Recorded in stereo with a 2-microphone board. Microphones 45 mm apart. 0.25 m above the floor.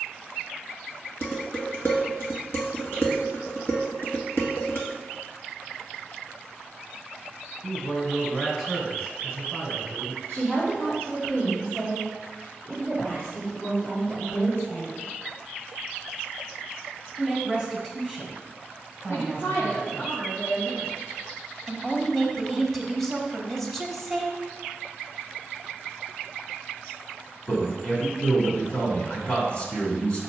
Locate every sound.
1.2 s dishes clattering: 60° left (ahead or behind), 1.7 m
7.6 s a man speaking: 20° left (ahead or behind), 3 m
10.3 s a woman speaking: 40° left (ahead or behind), 1.9 m
17.1 s a woman speaking: 15° left (ahead or behind), 1.8 m
19.1 s a woman speaking: 60° left (ahead or behind), 2.5 m
21.7 s a woman speaking: 5° left (ahead or behind), 1.0 m
27.5 s a man speaking: 40° left (ahead or behind), 1.9 m